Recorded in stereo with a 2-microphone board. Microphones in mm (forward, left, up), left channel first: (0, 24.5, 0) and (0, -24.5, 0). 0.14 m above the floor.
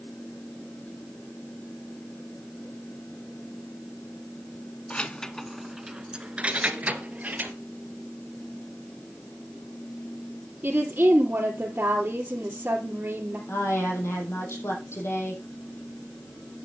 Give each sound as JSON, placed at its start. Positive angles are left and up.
{"t": 4.9, "sound": "keys jangling", "side_deg": 25, "distance_m": 1.0}
{"t": 10.6, "sound": "a woman speaking", "side_deg": -45, "distance_m": 4.0}
{"t": 13.5, "sound": "a woman speaking", "side_deg": 70, "distance_m": 4.5}